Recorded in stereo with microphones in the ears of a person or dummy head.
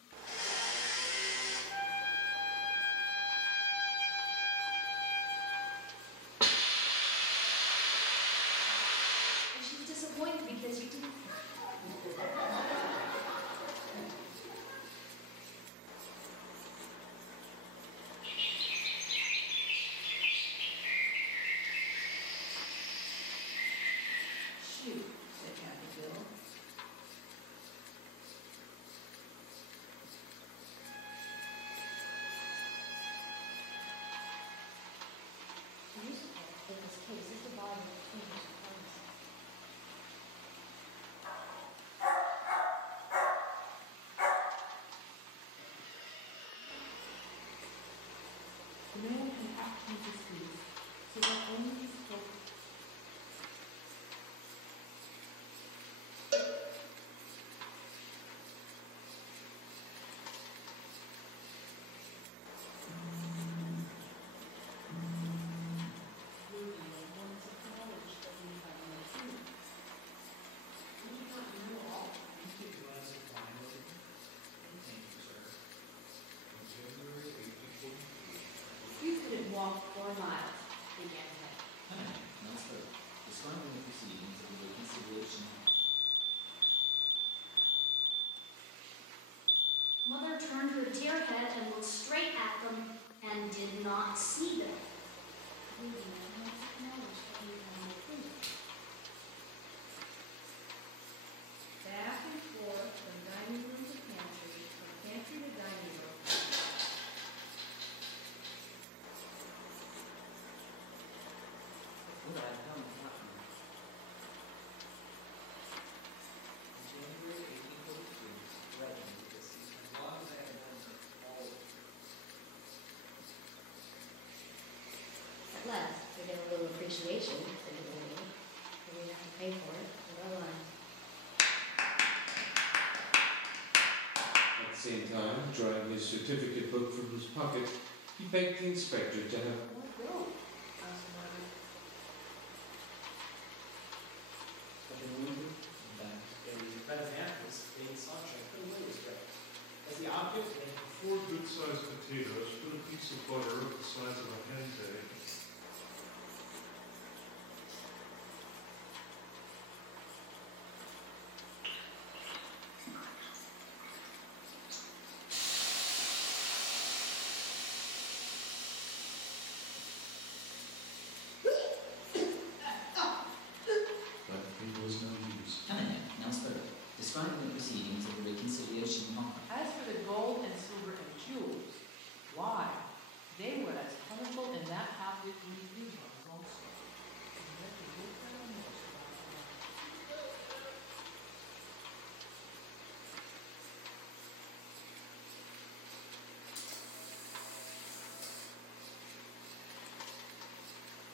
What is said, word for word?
And she's disappointed because you didn't. Shoot, said Captain Bill. The use of force in this case is divided between the parties. The man can act in disputes so that only his focus. You couldn't walk four miles, began Ted. Hi, Master. Describing the proceedings of the reconciliation. Mother turned her dear head and looked straight at them and did not see them. Ruby must acknowledge that you have no proof. Back and forth from dining room to pantry, from pantry to dining room. What I come happened. In January eighteen forty-three, Reginald was deceased. As long as I had done all of it. At last, we get a little appreciation, said the lady. And we have to pay for it with our lives. At the same time, drawing his certificate book from his pocket, he begged the inspector to have. What go? Asked Margaret. The movie, that a red apples being Sancho put away his bread. As the object and four good-sized potatoes, put a piece of butter the size of a hen's egg. Describing the proceedings of the reconciliation month. As for the gold and silver and jewels, why, they were as plentiful in that pocket in the new ones also. And yet they looked at our most about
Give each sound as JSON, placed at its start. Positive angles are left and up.
{"t": 0.2, "sound": "a blender", "side_deg": 40, "distance_m": 1.5}
{"t": 1.7, "sound": "a trumpet", "side_deg": 10, "distance_m": 0.6}
{"t": 6.4, "sound": "a hiss", "side_deg": -15, "distance_m": 1.2}
{"t": 9.5, "sound": "a woman speaking", "side_deg": 0, "distance_m": 0.8}
{"t": 11.2, "sound": "laughter", "side_deg": 25, "distance_m": 1.2}
{"t": 18.2, "sound": "a bird", "side_deg": 85, "distance_m": 1.8}
{"t": 24.6, "sound": "a woman speaking", "side_deg": -35, "distance_m": 1.8}
{"t": 30.8, "sound": "a trumpet", "side_deg": -55, "distance_m": 1.3}
{"t": 35.9, "sound": "a woman speaking", "side_deg": -20, "distance_m": 0.9}
{"t": 41.2, "sound": "a dog barking", "side_deg": 35, "distance_m": 1.1}
{"t": 45.6, "sound": "a squeak", "side_deg": 50, "distance_m": 1.0}
{"t": 48.9, "sound": "a woman speaking", "side_deg": 45, "distance_m": 0.5}
{"t": 51.2, "sound": "a clap", "side_deg": -75, "distance_m": 1.7}
{"t": 56.3, "sound": "a cowbell", "side_deg": -85, "distance_m": 1.0}
{"t": 62.9, "sound": "a phone buzzing", "side_deg": 5, "distance_m": 0.7}
{"t": 66.4, "sound": "a woman speaking", "side_deg": -5, "distance_m": 0.6}
{"t": 71.0, "sound": "a woman speaking", "side_deg": 70, "distance_m": 1.9}
{"t": 72.3, "sound": "a man speaking", "side_deg": -50, "distance_m": 1.8}
{"t": 76.5, "sound": "a man speaking", "side_deg": 35, "distance_m": 0.9}
{"t": 79.0, "sound": "a woman speaking", "side_deg": -30, "distance_m": 0.8}
{"t": 81.9, "sound": "a man speaking", "side_deg": -45, "distance_m": 0.6}
{"t": 85.7, "sound": "a fire alarm", "side_deg": -15, "distance_m": 1.6}
{"t": 90.0, "sound": "a woman speaking", "side_deg": 75, "distance_m": 1.6}
{"t": 95.7, "sound": "a woman speaking", "side_deg": -20, "distance_m": 1.5}
{"t": 98.4, "sound": "a crack", "side_deg": -20, "distance_m": 1.5}
{"t": 101.8, "sound": "a woman speaking", "side_deg": -60, "distance_m": 0.5}
{"t": 106.2, "sound": "a rattle", "side_deg": -10, "distance_m": 1.5}
{"t": 112.1, "sound": "a man speaking", "side_deg": 50, "distance_m": 0.8}
{"t": 116.7, "sound": "a man speaking", "side_deg": 70, "distance_m": 0.7}
{"t": 119.8, "sound": "a man speaking", "side_deg": -75, "distance_m": 1.2}
{"t": 125.5, "sound": "a woman speaking", "side_deg": 0, "distance_m": 0.7}
{"t": 131.4, "sound": "a clap", "side_deg": 70, "distance_m": 0.6}
{"t": 134.6, "sound": "a man speaking", "side_deg": -50, "distance_m": 0.7}
{"t": 139.7, "sound": "a woman speaking", "side_deg": -10, "distance_m": 0.6}
{"t": 144.9, "sound": "a man speaking", "side_deg": 5, "distance_m": 1.1}
{"t": 146.9, "sound": "a man speaking", "side_deg": 70, "distance_m": 1.1}
{"t": 150.8, "sound": "a man speaking", "side_deg": 50, "distance_m": 1.1}
{"t": 155.2, "sound": "chewing", "side_deg": 35, "distance_m": 1.0}
{"t": 161.6, "sound": "a gasp", "side_deg": -60, "distance_m": 1.3}
{"t": 165.3, "sound": "a hiss", "side_deg": -15, "distance_m": 0.5}
{"t": 171.4, "sound": "a shout", "side_deg": 70, "distance_m": 1.7}
{"t": 174.3, "sound": "a man speaking", "side_deg": -55, "distance_m": 1.1}
{"t": 175.7, "sound": "a man speaking", "side_deg": 65, "distance_m": 1.0}
{"t": 179.5, "sound": "a woman speaking", "side_deg": -15, "distance_m": 0.8}
{"t": 185.2, "sound": "a woman speaking", "side_deg": 35, "distance_m": 1.0}
{"t": 189.8, "sound": "a child speaking", "side_deg": -75, "distance_m": 1.3}
{"t": 196.6, "sound": "a camera shutter", "side_deg": 30, "distance_m": 0.8}